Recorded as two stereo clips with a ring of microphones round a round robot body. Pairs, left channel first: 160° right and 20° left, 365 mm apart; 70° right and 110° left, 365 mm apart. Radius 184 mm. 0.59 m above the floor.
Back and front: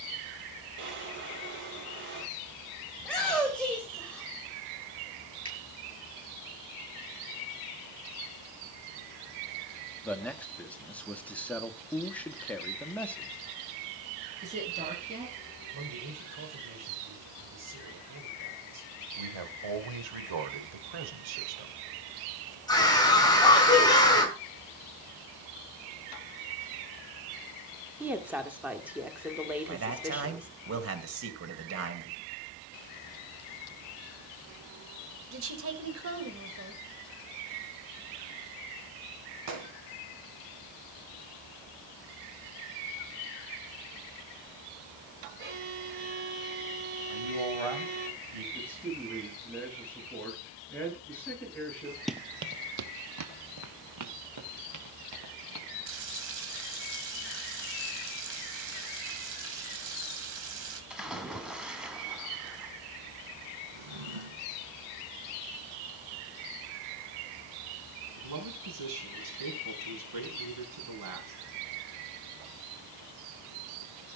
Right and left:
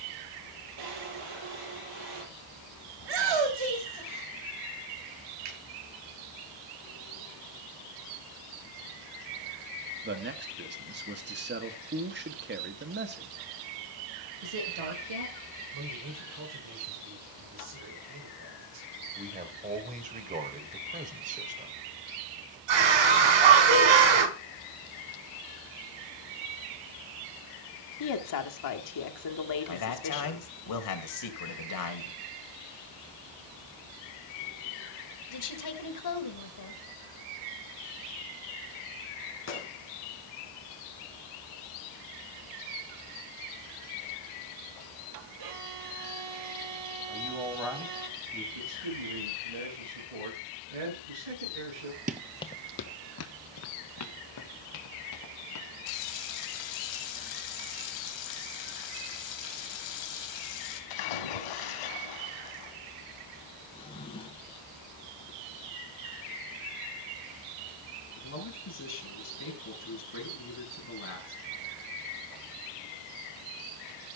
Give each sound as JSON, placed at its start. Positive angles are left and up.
{"t": 0.8, "sound": "a drawer", "azimuth_deg": 85, "distance_m": 6.0}
{"t": 3.0, "sound": "a shout", "azimuth_deg": 115, "distance_m": 3.5}
{"t": 5.5, "sound": "a finger snap", "azimuth_deg": 125, "distance_m": 10.0}
{"t": 10.0, "sound": "a man speaking", "azimuth_deg": 120, "distance_m": 1.2}
{"t": 14.4, "sound": "a woman speaking", "azimuth_deg": 95, "distance_m": 8.5}
{"t": 15.7, "sound": "a man speaking", "azimuth_deg": 70, "distance_m": 3.0}
{"t": 19.2, "sound": "a man speaking", "azimuth_deg": 45, "distance_m": 2.5}
{"t": 22.7, "sound": "a scream", "azimuth_deg": 125, "distance_m": 4.5}
{"t": 28.0, "sound": "a woman speaking", "azimuth_deg": -60, "distance_m": 1.8}
{"t": 29.7, "sound": "a man speaking", "azimuth_deg": -30, "distance_m": 2.5}
{"t": 35.3, "sound": "a woman speaking", "azimuth_deg": -30, "distance_m": 2.5}
{"t": 39.5, "sound": "a gunshot", "azimuth_deg": -10, "distance_m": 4.0}
{"t": 45.4, "sound": "a violin", "azimuth_deg": 85, "distance_m": 2.5}
{"t": 47.1, "sound": "a man speaking", "azimuth_deg": 25, "distance_m": 4.0}
{"t": 48.5, "sound": "a man speaking", "azimuth_deg": 120, "distance_m": 10.0}
{"t": 52.1, "sound": "running footsteps", "azimuth_deg": 115, "distance_m": 0.6}
{"t": 55.9, "sound": "frying", "azimuth_deg": -30, "distance_m": 2.5}
{"t": 60.9, "sound": "a splash", "azimuth_deg": -65, "distance_m": 1.6}
{"t": 63.7, "sound": "a drawer", "azimuth_deg": 10, "distance_m": 2.5}
{"t": 68.2, "sound": "a man speaking", "azimuth_deg": -10, "distance_m": 5.5}